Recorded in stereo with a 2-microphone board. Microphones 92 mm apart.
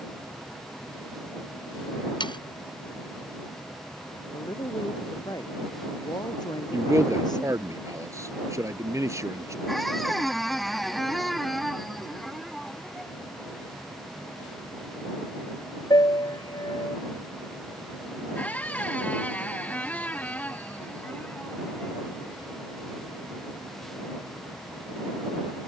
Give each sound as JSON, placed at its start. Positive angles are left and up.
{"t": 2.2, "sound": "sawing", "side_deg": 60}
{"t": 4.3, "sound": "a woman speaking", "side_deg": 50}
{"t": 6.7, "sound": "a man speaking", "side_deg": -35}
{"t": 9.7, "sound": "a squeak", "side_deg": 0}
{"t": 15.9, "sound": "a piano", "side_deg": 50}
{"t": 18.4, "sound": "a squeak", "side_deg": 15}